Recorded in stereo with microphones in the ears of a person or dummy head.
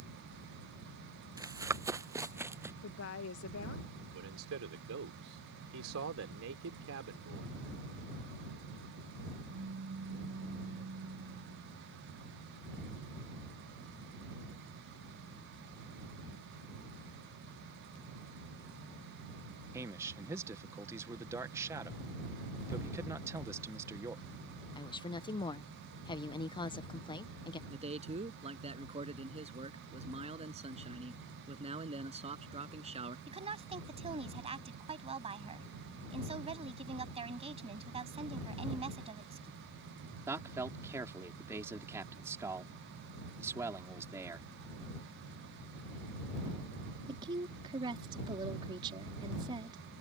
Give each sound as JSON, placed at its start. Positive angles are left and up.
{"t": 1.4, "sound": "running footsteps", "side_deg": -15}
{"t": 2.8, "sound": "a woman speaking", "side_deg": 70}
{"t": 4.1, "sound": "a man speaking", "side_deg": -80}
{"t": 9.5, "sound": "a pop", "side_deg": -85}
{"t": 19.7, "sound": "a man speaking", "side_deg": -15}
{"t": 24.8, "sound": "a woman speaking", "side_deg": 25}
{"t": 27.7, "sound": "a man speaking", "side_deg": -25}
{"t": 33.3, "sound": "a woman speaking", "side_deg": -25}
{"t": 40.3, "sound": "a man speaking", "side_deg": -15}
{"t": 47.1, "sound": "a woman speaking", "side_deg": -25}